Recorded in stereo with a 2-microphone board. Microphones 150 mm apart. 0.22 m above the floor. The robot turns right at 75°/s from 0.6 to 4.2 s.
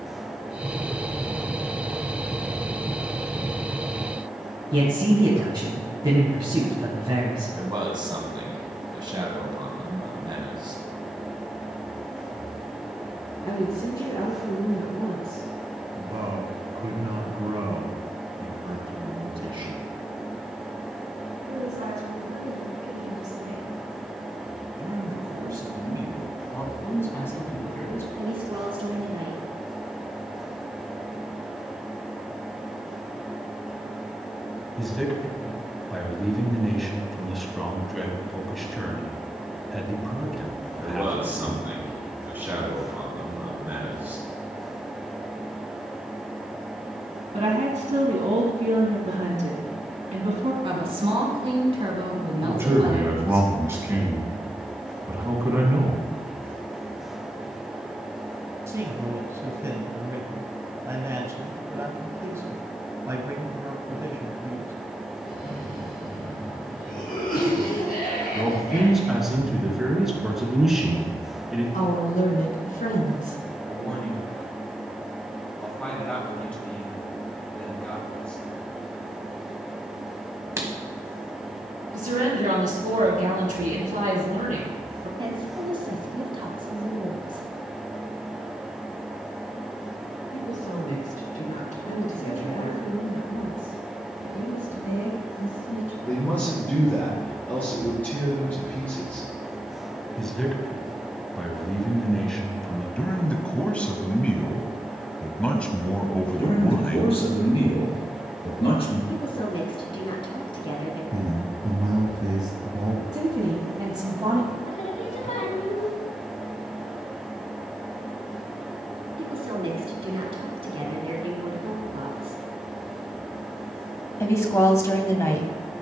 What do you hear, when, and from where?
4.7 s a man speaking: 30° right (ahead or behind), 1.8 m
7.5 s a man speaking: 30° right (ahead or behind), 1.6 m
13.4 s a woman speaking: 25° left (ahead or behind), 3.5 m
16.0 s a man speaking: 35° right (ahead or behind), 1.3 m
21.5 s a woman speaking: 55° right (ahead or behind), 2.5 m
24.8 s a man speaking: 25° right (ahead or behind), 1.7 m
26.5 s a man speaking: 15° left (ahead or behind), 1.7 m
28.2 s a woman speaking: 35° right (ahead or behind), 2.5 m
34.8 s a man speaking: centre (ahead or behind), 1.6 m
40.8 s a man speaking: 15° right (ahead or behind), 4 m
47.3 s a woman speaking: 50° right (ahead or behind), 2.5 m
50.6 s a woman speaking: 40° right (ahead or behind), 2.5 m
52.4 s a man speaking: 15° right (ahead or behind), 2 m
58.7 s a man speaking: 20° right (ahead or behind), 1.1 m
65.2 s a cough: 70° left (ahead or behind), 3.5 m
68.3 s a man speaking: centre (ahead or behind), 3 m
71.7 s a woman speaking: 60° left (ahead or behind), 2.5 m
73.7 s a man speaking: 10° left (ahead or behind), 2 m
80.6 s writing: 20° right (ahead or behind), 1.5 m
81.9 s a woman speaking: 65° right (ahead or behind), 2 m
85.2 s a woman speaking: 35° right (ahead or behind), 1.4 m
90.3 s a woman speaking: 55° left (ahead or behind), 2.5 m
91.8 s a woman speaking: 55° left (ahead or behind), 3.5 m
96.0 s a man speaking: 15° left (ahead or behind), 3 m
100.2 s a man speaking: 5° left (ahead or behind), 1.4 m
103.0 s a man speaking: 10° left (ahead or behind), 1.0 m
106.4 s a man speaking: 40° left (ahead or behind), 3 m
109.1 s a woman speaking: 35° left (ahead or behind), 2 m
111.1 s a man speaking: 30° right (ahead or behind), 1.2 m
113.1 s a woman speaking: 30° right (ahead or behind), 1.2 m
114.7 s singing: 55° left (ahead or behind), 1.0 m
119.2 s a woman speaking: 40° right (ahead or behind), 2 m
124.2 s a woman speaking: 20° left (ahead or behind), 1.0 m